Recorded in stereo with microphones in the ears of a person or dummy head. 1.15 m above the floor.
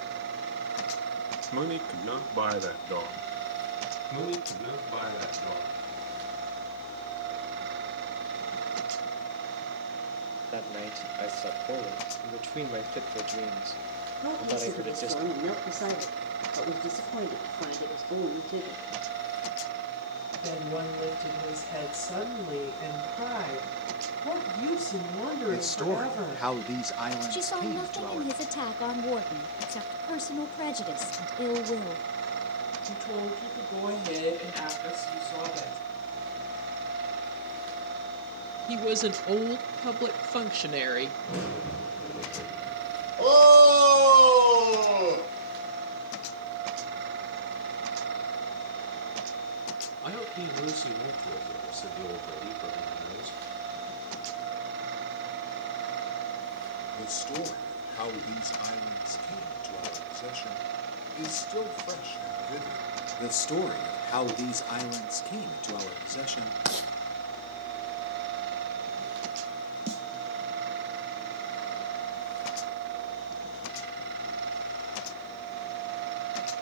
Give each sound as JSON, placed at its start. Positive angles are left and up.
{"t": 1.5, "sound": "a man speaking", "side_deg": -70, "distance_m": 1.5}
{"t": 4.1, "sound": "a man speaking", "side_deg": -75, "distance_m": 9.5}
{"t": 10.5, "sound": "a man speaking", "side_deg": -50, "distance_m": 1.5}
{"t": 14.2, "sound": "a woman speaking", "side_deg": -75, "distance_m": 2.5}
{"t": 20.4, "sound": "a woman speaking", "side_deg": -10, "distance_m": 5.5}
{"t": 25.5, "sound": "a man speaking", "side_deg": 5, "distance_m": 0.8}
{"t": 27.3, "sound": "a woman speaking", "side_deg": 25, "distance_m": 0.8}
{"t": 32.9, "sound": "a woman speaking", "side_deg": -25, "distance_m": 9.5}
{"t": 38.7, "sound": "a woman speaking", "side_deg": -60, "distance_m": 1.1}
{"t": 41.2, "sound": "a crack", "side_deg": -5, "distance_m": 6.5}
{"t": 43.2, "sound": "a shout", "side_deg": -45, "distance_m": 5.0}
{"t": 50.0, "sound": "a man speaking", "side_deg": -70, "distance_m": 7.0}
{"t": 57.0, "sound": "a man speaking", "side_deg": 45, "distance_m": 1.9}
{"t": 63.2, "sound": "a man speaking", "side_deg": 45, "distance_m": 1.3}
{"t": 66.7, "sound": "writing", "side_deg": -30, "distance_m": 1.2}
{"t": 69.9, "sound": "a snare drum", "side_deg": -40, "distance_m": 1.3}